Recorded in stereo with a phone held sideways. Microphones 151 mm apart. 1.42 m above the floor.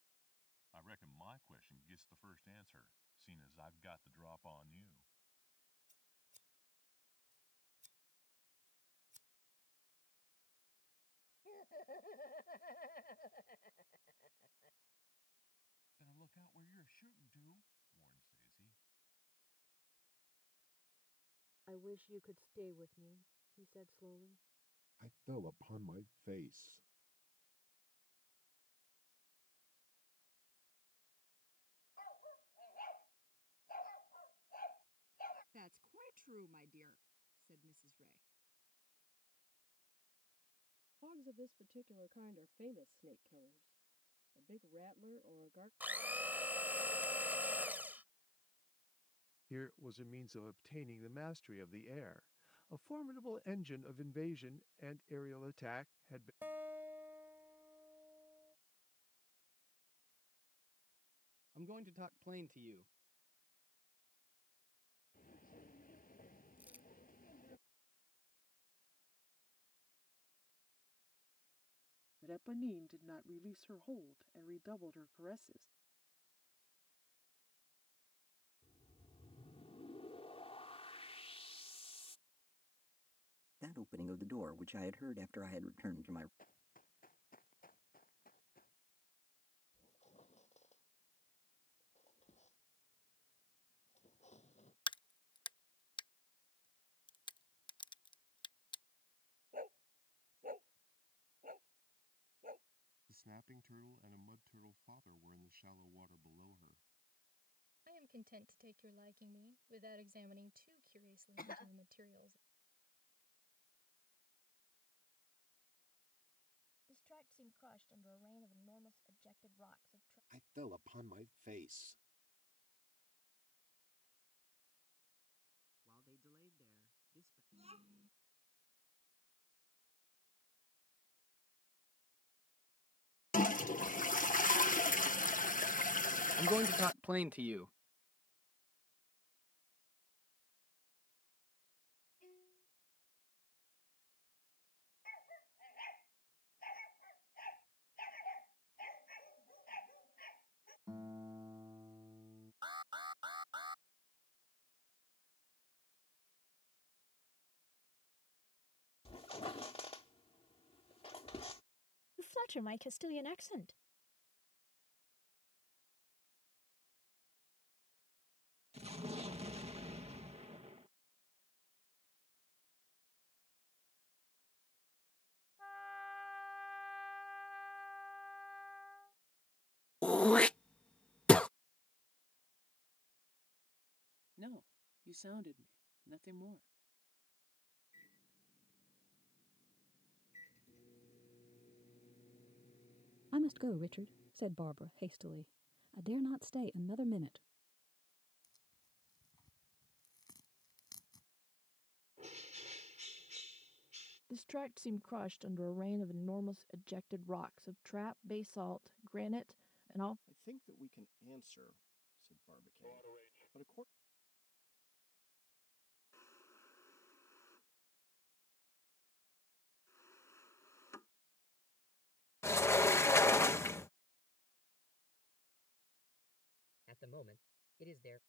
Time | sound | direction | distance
0.7 | a man speaking | 10° right (ahead or behind) | ?
5.9 | scissors | 55° right (ahead or behind) | ?
11.4 | laughter | 80° left | ?
16.0 | a man speaking | 75° left (ahead or behind) | ?
21.7 | a woman speaking | 10° right (ahead or behind) | ?
25.0 | a man speaking | 65° right (ahead or behind) | ?
32.0 | a dog barking | 70° left (ahead or behind) | ?
35.5 | a woman speaking | 65° right (ahead or behind) | ?
41.0 | a woman speaking | 60° right (ahead or behind) | ?
45.8 | a blender | 10° right (ahead or behind) | ?
49.5 | a man speaking | centre (ahead or behind) | ?
56.4 | a guitar | 10° right (ahead or behind) | ?
61.5 | a man speaking | 60° right (ahead or behind) | ?
65.1 | footsteps | 65° left (ahead or behind) | ?
66.6 | crumpling | 10° right (ahead or behind) | ?
72.2 | a woman speaking | 5° right (ahead or behind) | ?
78.6 | a whoosh | 40° left (ahead or behind) | ?
83.6 | a man speaking | 15° right (ahead or behind) | ?
86.4 | running footsteps | 65° left (ahead or behind) | ?
89.7 | a squeak | 50° left (ahead or behind) | ?
94.9 | a crack | 30° left (ahead or behind) | ?
99.5 | a dog barking | 65° right (ahead or behind) | ?
103.1 | a man speaking | 80° right | ?
107.9 | a woman speaking | 80° right | ?
111.4 | a cough | 70° left (ahead or behind) | ?
116.9 | a woman speaking | 5° left (ahead or behind) | ?
120.3 | a man speaking | 60° right (ahead or behind) | ?
125.8 | a man speaking | 20° right (ahead or behind) | ?
127.5 | a child speaking | 45° right (ahead or behind) | ?
133.3 | a toilet flushing | 60° left (ahead or behind) | ?
136.4 | a man speaking | 10° right (ahead or behind) | ?
142.2 | a violin | 60° left (ahead or behind) | ?
145.1 | a dog barking | 75° left (ahead or behind) | ?
150.9 | a guitar | 25° right (ahead or behind) | ?
152.6 | an alarm | 30° right (ahead or behind) | ?
159.1 | a squeak | 40° left (ahead or behind) | ?
162.2 | a woman speaking | 55° left (ahead or behind) | ?
168.7 | an explosion | 45° right (ahead or behind) | ?
175.6 | a trumpet | centre (ahead or behind) | ?
180.0 | throat clearing | 5° left (ahead or behind) | ?
184.4 | a woman speaking | 85° right | ?
187.9 | a microwave | 50° left (ahead or behind) | ?
193.3 | a woman speaking | 35° right (ahead or behind) | ?
198.4 | tearing paper | 25° left (ahead or behind) | ?
202.2 | a bird | 50° right (ahead or behind) | ?
204.3 | a woman speaking | 10° right (ahead or behind) | ?
210.3 | a man speaking | 50° left (ahead or behind) | ?
212.8 | a man speaking | 75° left (ahead or behind) | ?
216.1 | a drawer | 20° left (ahead or behind) | ?
222.4 | a sliding door | 15° left (ahead or behind) | ?
226.9 | a man speaking | 90° left | ?